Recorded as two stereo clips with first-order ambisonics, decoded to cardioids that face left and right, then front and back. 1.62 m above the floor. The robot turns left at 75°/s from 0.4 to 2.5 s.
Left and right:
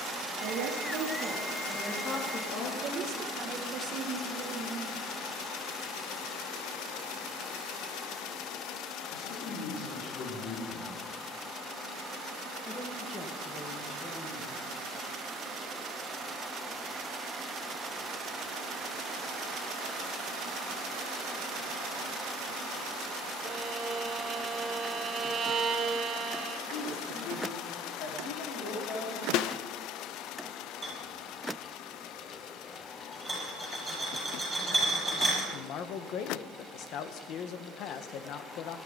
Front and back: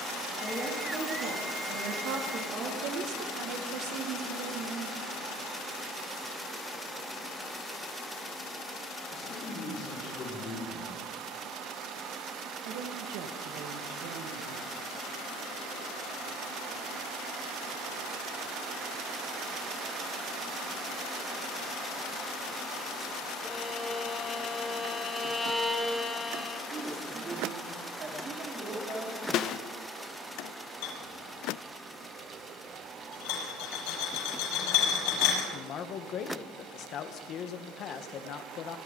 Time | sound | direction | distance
0.4 | a woman speaking | 80° right | 2.5 m
2.8 | a woman speaking | 145° right | 2 m
9.1 | a man speaking | 60° left | 4.5 m
12.7 | a woman speaking | 160° left | 1.8 m
23.4 | a violin | 75° right | 0.9 m
26.7 | a woman speaking | 115° left | 4 m
29.3 | a snare drum | 50° left | 0.7 m
30.8 | a rattle | 5° right | 7.5 m
35.5 | a man speaking | 50° left | 1.1 m